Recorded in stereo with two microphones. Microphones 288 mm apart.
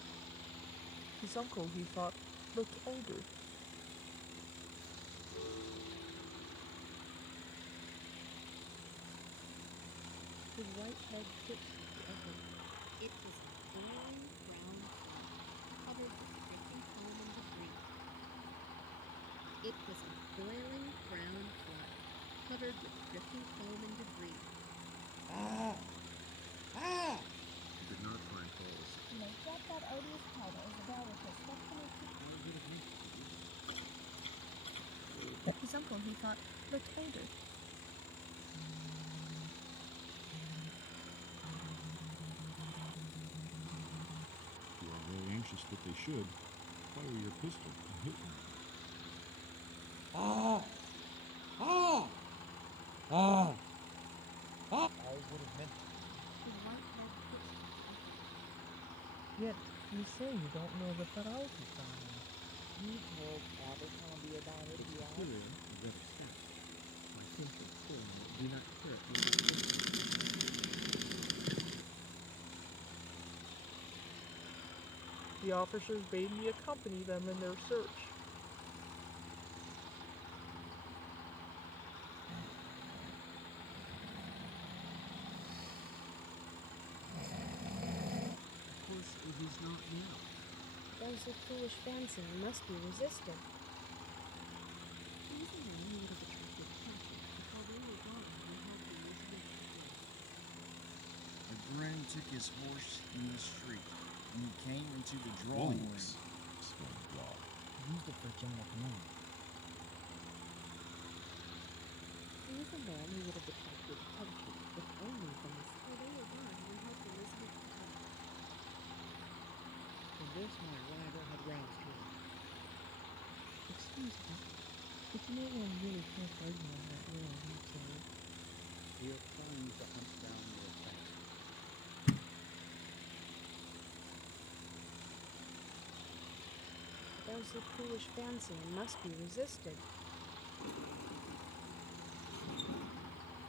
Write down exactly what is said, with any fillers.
His uncle, he thought, looked older. His white head twitched the echo. It was a very round head, covered with dripping foam and debris. It was a boiling brown flood, covered with drifting foam and debris. Ah! Ah! He did not find holes. You may drop that odious title, Isabel, with respectfully to... His uncle, he thought, looked older. You are very anxious that they should. Fire your pistol and hit them. Ah! Ah! Ah! Ah! I would have meant to. Yet, you say you don't know the Peralta family. You told Abercrombie about it, yeah? It's clear that step. My simple soul do not care for the The officers bade me accompany them in their search. It is not now. Those of foolish fancy must be resisted. Easily he would have attracted attention, but while they were gone, we had the usual A grin took his horse in the street, and he came into the drawing room. Exclaimed Rob. Use it for general command. He was a man who would have attracted attention, if only from the while they were gone, we had Elizabeth come. And this my rival had roused her. Excuse me, but you know one really can't argue on that road, you say. We are trying to hunt down your attack. Those of foolish fancy and must be resisted.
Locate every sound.
1.2 s a woman speaking: 10° left (ahead or behind)
5.3 s a piano: 70° left (ahead or behind)
10.6 s a woman speaking: 15° right (ahead or behind)
13.0 s a woman speaking: 70° right (ahead or behind)
19.6 s a woman speaking: 30° right (ahead or behind)
25.3 s a scream: centre (ahead or behind)
27.8 s a man speaking: 45° right (ahead or behind)
29.1 s a woman speaking: 15° left (ahead or behind)
32.2 s a man speaking: 80° left
33.7 s chewing: 20° left (ahead or behind)
35.6 s a woman speaking: 40° right (ahead or behind)
38.4 s a phone buzzing: 20° left (ahead or behind)
44.8 s a man speaking: 25° right (ahead or behind)
50.1 s a scream: 20° right (ahead or behind)
55.0 s a man speaking: 25° right (ahead or behind)
56.5 s a woman speaking: 80° left
59.4 s a woman speaking: 10° right (ahead or behind)
62.8 s a woman speaking: 15° right (ahead or behind)
64.8 s a man speaking: 70° left (ahead or behind)
69.2 s frying: 45° right (ahead or behind)
75.4 s a woman speaking: 5° left (ahead or behind)
82.3 s snoring: 30° right (ahead or behind)
88.7 s a man speaking: 65° left (ahead or behind)
90.9 s a woman speaking: 30° left (ahead or behind)
95.3 s a woman speaking: 70° left (ahead or behind)
97.5 s a woman speaking: 85° right
101.5 s a man speaking: 45° left (ahead or behind)
105.5 s a man speaking: 20° left (ahead or behind)
107.8 s a man speaking: 20° right (ahead or behind)
112.5 s a woman speaking: 5° left (ahead or behind)
115.9 s a woman speaking: 45° left (ahead or behind)
120.2 s a man speaking: 30° left (ahead or behind)
123.7 s a woman speaking: 30° right (ahead or behind)
129.0 s a man speaking: 30° left (ahead or behind)
132.1 s a thud: 45° left (ahead or behind)
137.2 s a woman speaking: centre (ahead or behind)
140.6 s a sliding door: 70° left (ahead or behind)